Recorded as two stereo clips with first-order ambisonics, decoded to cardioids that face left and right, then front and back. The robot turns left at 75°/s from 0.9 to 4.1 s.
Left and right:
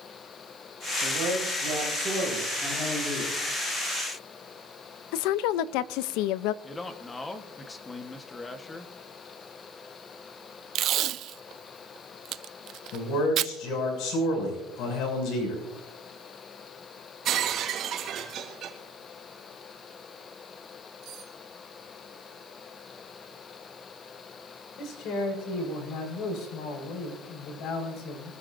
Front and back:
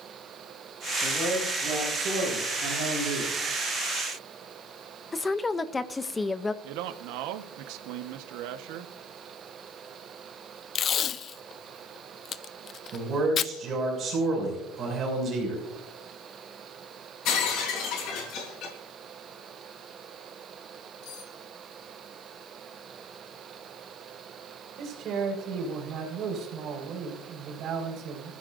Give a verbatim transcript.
Sandra looked up to see a rook. You don't know? Exclaimed Mister Asher. The words jarred sorely on Helen's ear. This charity will have no small weight in the balancing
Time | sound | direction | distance
1.0 | a man speaking | 70° right | 6 m
5.1 | a woman speaking | 80° left | 0.6 m
6.6 | a man speaking | 165° left | 1.2 m
10.8 | tape being pulled | 55° right | 0.5 m
12.9 | a man speaking | 125° left | 6.5 m
17.2 | breaking glass | 35° right | 4 m
21.0 | cutlery clinking | 30° right | 6 m
24.8 | a man speaking | 130° left | 5 m